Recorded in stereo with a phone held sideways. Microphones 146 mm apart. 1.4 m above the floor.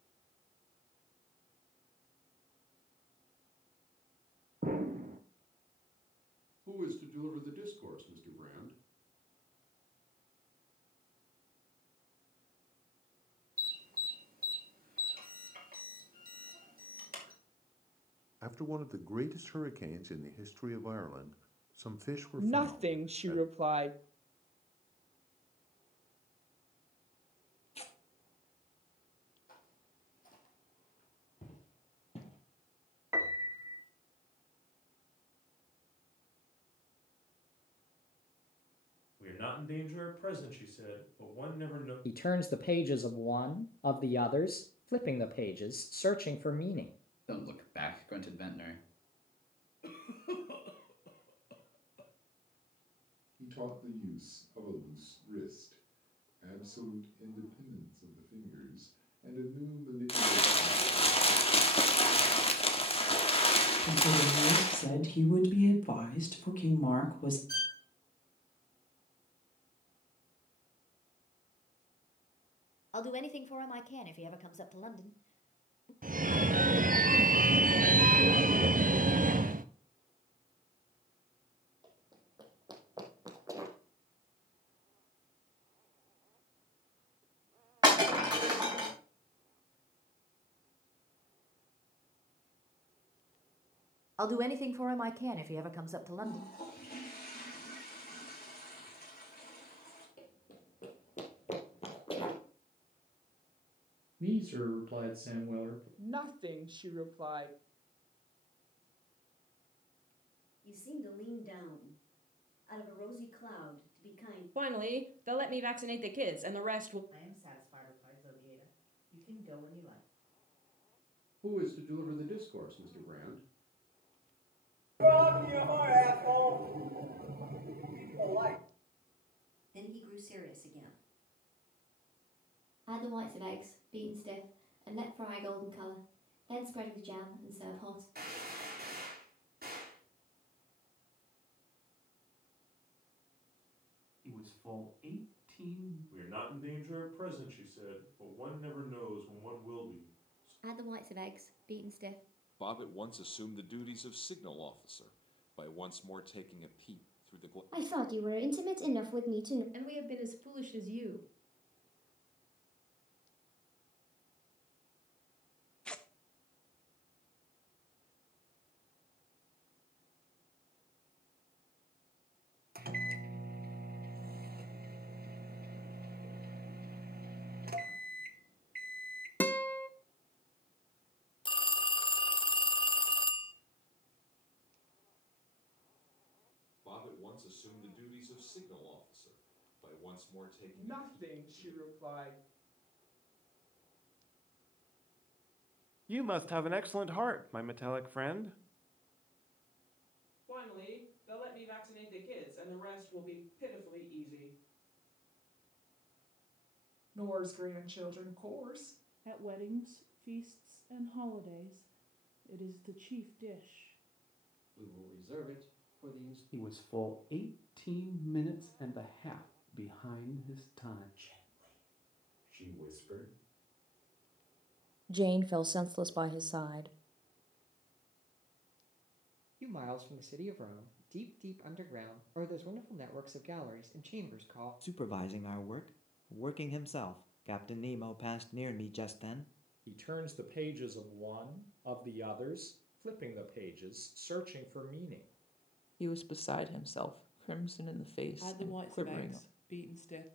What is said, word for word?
Who is to deliver the discourse, Mister Brand? After one of the greatest hurricanes in the history of Ireland, some fish were found. Nothing, she replied. We are not in danger at present, she said, but one never knows. He turns the pages of one, of the others, flipping the pages, searching for meaning. Don't look back, grunted Ventnor. He taught the use of a loose wrist, absolute independence of the fingers, and a new manipulation. And so the Lord said he would be advised, for King Mark was... I'll do anything for him I can if he ever comes up to London. I'll do anything for him I can if he ever comes up to London. Me, sir, replied Sam Weller. Nothing, she replied. You seem to lean down out of a rosy cloud to be kind. Finally, they'll let me vaccinate the kids, and the rest will... I am satisfied, replied Zobeida. You can go when you like. Who is to deliver the discourse, Mister Brand? Run your heart, asshole! Then he grew serious again. Add the whites of eggs, beaten stiff, and let fry a golden colour. Then spread with jam and serve hot. It was fall eighteen. We are not in danger at present, she said, but one never knows when one will be. Add the whites of eggs, beaten stiff. Bob at once assumed the duties of signal officer by once more taking a peep through the glass. I thought you were intimate enough with me to know. And we have been as foolish as you. Once assumed the duties of signal officer by once more taking... Nothing, she replied. You must have an excellent heart, my metallic friend. Finally, they'll let me vaccinate the kids, and the rest will be pitifully easy. Nora's grandchildren, of course. At weddings, feasts, and holidays, it is the chief dish. We will reserve it. He was full eighteen minutes and a half behind his time. Gently, she whispered. Jane fell senseless by his side. A few miles from the city of Rome, deep, deep underground, are those wonderful networks of galleries and chambers called... Supervising our work, working himself, Captain Nemo passed near me just then. He turns the pages of one, of the others, flipping the pages, searching for meaning. He was beside himself, crimson in the face, Add the whites of eggs, beaten stiff.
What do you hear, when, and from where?
4.6 s an explosion: 65° right (ahead or behind), 0.9 m
6.7 s a man speaking: 60° right (ahead or behind), 2.5 m
13.6 s an alarm: 70° right (ahead or behind), 2.5 m
18.4 s a man speaking: 20° right (ahead or behind), 0.8 m
22.4 s a woman speaking: 45° right (ahead or behind), 0.7 m
27.8 s tearing paper: 40° left (ahead or behind), 1.1 m
29.5 s footsteps: 65° left (ahead or behind), 3 m; by 32.4 s 40° left (ahead or behind), 2.0 m
33.1 s a piano: 15° right (ahead or behind), 1.4 m
39.2 s a man speaking: 85° left, 4 m
42.0 s a man speaking: 75° left (ahead or behind), 0.6 m
47.3 s a man speaking: 75° left (ahead or behind), 2 m
49.8 s a cough: 80° left, 1.2 m
53.4 s a man speaking: 70° right (ahead or behind), 3.5 m
60.1 s crumpling: 40° left (ahead or behind), 1.3 m
63.9 s a woman speaking: 60° left (ahead or behind), 3 m
67.5 s a violin: 85° right, 2.5 m
72.9 s a woman speaking: 50° left (ahead or behind), 1.0 m
76.0 s a phone ringing: 60° right (ahead or behind), 0.6 m
81.8 s running footsteps: 25° right (ahead or behind), 2.5 m; by 83.8 s 20° right (ahead or behind), 1.4 m
87.8 s breaking glass: 25° right (ahead or behind), 4 m
94.2 s a woman speaking: 15° right (ahead or behind), 0.9 m
96.2 s a toilet flushing: 75° left (ahead or behind), 4 m
100.2 s running footsteps: 65° left (ahead or behind), 3 m; by 102.4 s 30° left (ahead or behind), 2.5 m
104.2 s a man speaking: 70° right (ahead or behind), 1.7 m
106.0 s a woman speaking: 30° right (ahead or behind), 0.9 m
110.6 s a woman speaking: 70° left (ahead or behind), 4 m
114.5 s a woman speaking: 55° right (ahead or behind), 1.2 m
117.1 s a man speaking: 35° right (ahead or behind), 5 m
121.4 s a man speaking: 70° right (ahead or behind), 1.4 m
125.0 s a shout: 75° right (ahead or behind), 0.8 m
129.7 s a woman speaking: 60° right (ahead or behind), 2.5 m
132.9 s a woman speaking: 35° right (ahead or behind), 3.5 m
138.2 s a gunshot: 90° right, 4 m
144.2 s a man speaking: 10° right (ahead or behind), 4 m
146.1 s a man speaking: 35° right (ahead or behind), 4.5 m
150.6 s a woman speaking: 80° right, 1.1 m
152.6 s a man speaking: 35° left (ahead or behind), 0.8 m
157.7 s a woman speaking: 25° right (ahead or behind), 1.6 m
159.7 s a woman speaking: 55° right (ahead or behind), 1.8 m
165.8 s tearing paper: 5° left (ahead or behind), 0.6 m
172.8 s a microwave: 80° right, 0.8 m
179.4 s a guitar: 10° left (ahead or behind), 0.6 m
181.4 s a phone ringing: 30° left (ahead or behind), 0.5 m
186.8 s a man speaking: 35° left (ahead or behind), 3.5 m
190.7 s a woman speaking: 25° right (ahead or behind), 3 m
196.1 s a man speaking: 10° right (ahead or behind), 0.7 m
200.5 s a woman speaking: 85° left, 5 m
207.2 s a woman speaking: 30° right (ahead or behind), 3 m
209.2 s a woman speaking: 60° right (ahead or behind), 0.7 m
214.8 s a man speaking: 35° right (ahead or behind), 3.5 m
216.5 s a man speaking: 30° left (ahead or behind), 1.0 m
221.2 s a man speaking: 75° right (ahead or behind), 5 m
225.1 s a woman speaking: 30° right (ahead or behind), 0.7 m
229.6 s a man speaking: 50° right (ahead or behind), 0.8 m
234.8 s a man speaking: 40° left (ahead or behind), 0.6 m
239.9 s a man speaking: 75° right (ahead or behind), 0.9 m
246.0 s a woman speaking: 40° left (ahead or behind), 0.7 m
248.4 s a woman speaking: 50° left (ahead or behind), 1.2 m